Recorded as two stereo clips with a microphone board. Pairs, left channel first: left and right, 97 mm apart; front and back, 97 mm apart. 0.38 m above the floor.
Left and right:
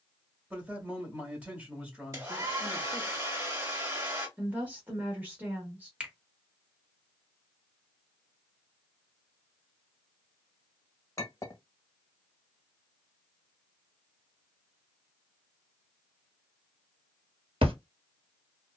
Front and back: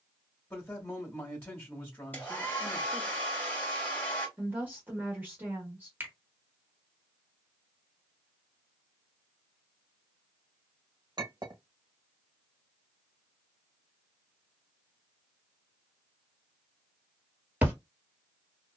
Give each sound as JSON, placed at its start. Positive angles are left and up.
{"t": 0.5, "sound": "a man speaking", "azimuth_deg": -40, "distance_m": 1.3}
{"t": 2.1, "sound": "a hair dryer", "azimuth_deg": -60, "distance_m": 1.7}
{"t": 4.4, "sound": "a woman speaking", "azimuth_deg": -140, "distance_m": 1.0}
{"t": 6.0, "sound": "a finger snap", "azimuth_deg": -155, "distance_m": 0.9}
{"t": 11.2, "sound": "a clink", "azimuth_deg": 145, "distance_m": 0.7}
{"t": 17.6, "sound": "a splash", "azimuth_deg": -105, "distance_m": 1.3}